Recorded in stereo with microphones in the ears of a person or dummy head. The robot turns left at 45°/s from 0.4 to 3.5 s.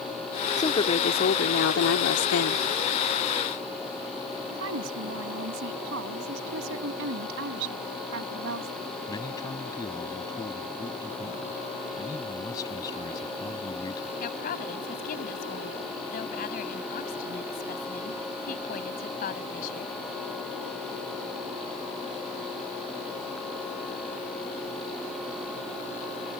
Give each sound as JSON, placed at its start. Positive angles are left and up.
{"t": 0.6, "sound": "a woman speaking", "azimuth_deg": 160}
{"t": 4.5, "sound": "a woman speaking", "side_deg": -75}
{"t": 9.1, "sound": "a man speaking", "side_deg": 20}
{"t": 14.2, "sound": "a woman speaking", "side_deg": 50}